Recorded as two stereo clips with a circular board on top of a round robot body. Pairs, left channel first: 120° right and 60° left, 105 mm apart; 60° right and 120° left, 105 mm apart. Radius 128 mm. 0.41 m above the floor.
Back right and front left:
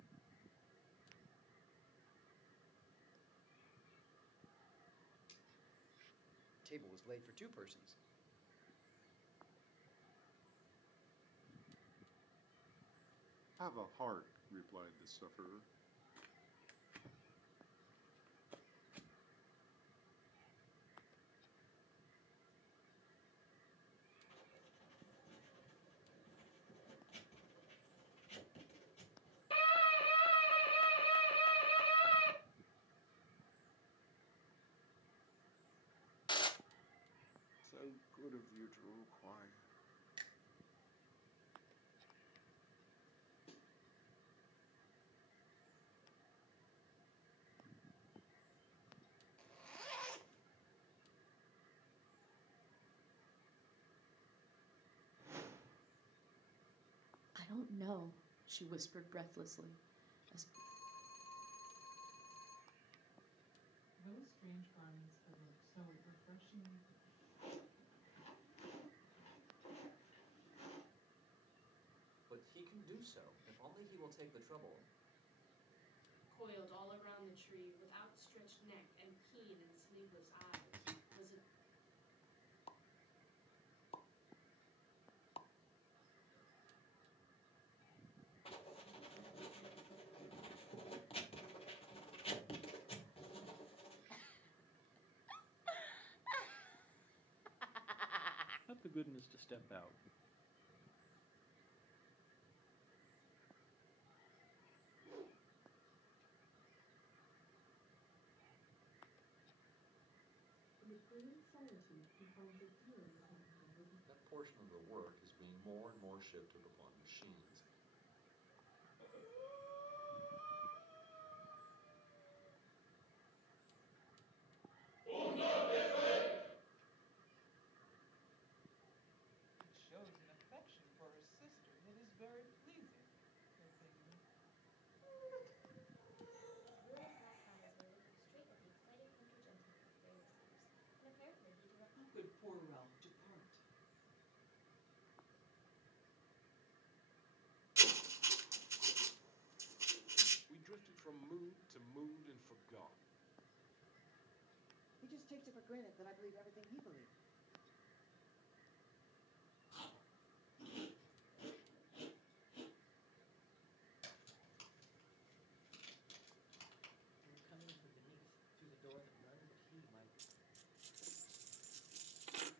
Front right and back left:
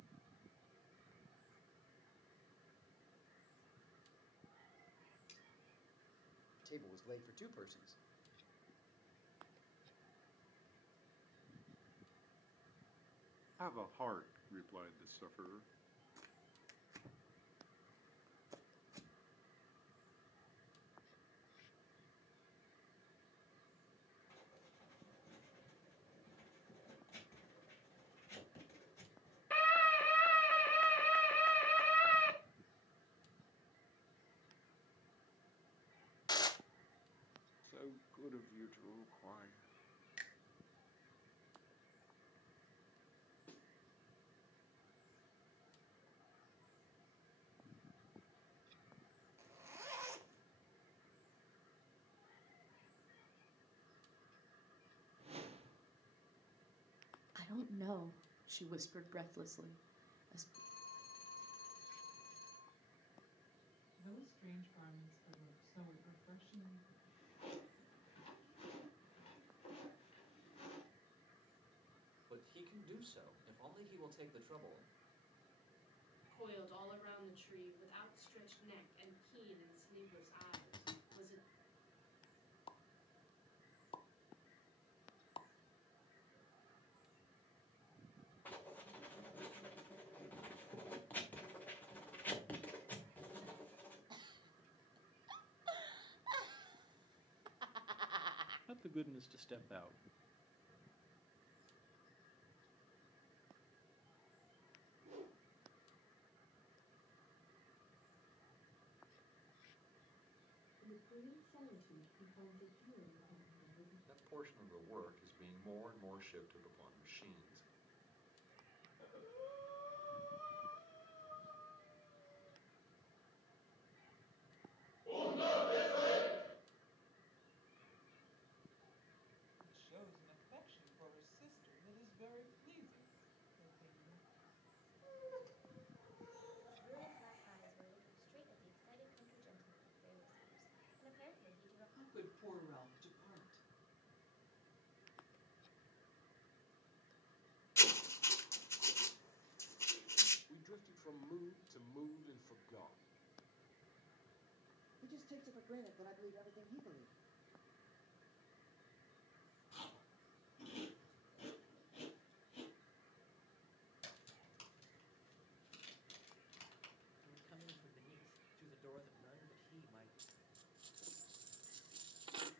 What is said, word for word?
Table was laid for two persons. Have a heart, replied the sufferer. So good of you to inquire. I don't know, she whispered breathlessly. As Those strange garments of a snowy, refreshing But he can do so, if only he will take the trouble. Coiled all around the tree, with outstretched neck and keen and sleepless eyes, was a Have the goodness to step out. With great solitude, he finds it here in company with That portion of the work is being more and more shifted upon machines. He shows an affection for his sister that is very pleasing, continued. His really flat eyes were looking straight at the excited country gentleman of various years, and apparently he did not... How could poor Ralph depart? We drifted from mood to mood and forgot. He just takes it for granted that I believe everything he believes. Those coming from beneath, through the door that none but he might...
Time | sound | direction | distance
5.3 | scissors | 85° right | 3.5 m
6.7 | a man speaking | 20° right | 1.1 m
13.6 | a man speaking | 60° left | 0.9 m
16.2 | tearing paper | 120° left | 1.2 m
24.3 | writing | 125° right | 4 m
29.5 | a scream | 135° right | 1.3 m
36.3 | dishes clattering | 95° right | 0.9 m
37.6 | a man speaking | 100° right | 0.8 m
40.2 | a finger snap | 45° left | 1.2 m
43.5 | a snare drum | 135° right | 1.6 m
49.4 | a zipper | 165° left | 1.5 m
55.2 | a whoosh | 125° left | 1.1 m
57.4 | a woman speaking | 85° left | 1.0 m
60.5 | a phone ringing | 95° right | 2.5 m
64.0 | a woman speaking | 100° right | 4 m
66.9 | a drawer | 95° right | 4 m
72.3 | a man speaking | 100° left | 2 m
76.3 | a woman speaking | 85° right | 5.5 m
80.4 | a zipper | 15° right | 0.7 m
82.7 | a pop | 95° right | 0.6 m
88.5 | writing | 135° right | 2.5 m
94.1 | a giggle | 165° left | 0.8 m
98.7 | a man speaking | 170° right | 0.8 m
105.0 | a whoosh | 130° left | 2.0 m
110.8 | a woman speaking | 65° right | 2.5 m
114.1 | a man speaking | 50° left | 1.7 m
118.9 | breathing | 120° right | 4.5 m
125.1 | a shout | 115° right | 2.5 m
129.6 | a woman speaking | 145° left | 3 m
135.0 | laughter | 115° right | 5 m
136.7 | a woman speaking | 150° right | 3 m
142.0 | a woman speaking | 110° right | 5.5 m
147.8 | writing | straight ahead | 1.0 m
150.5 | a man speaking | 35° right | 1.3 m
155.0 | a man speaking | 160° left | 1.2 m
159.7 | chewing | 90° right | 4.5 m
164.0 | a crack | 95° right | 5.5 m
167.2 | a man speaking | 145° right | 2.5 m
170.2 | a dropped coin | 75° left | 0.6 m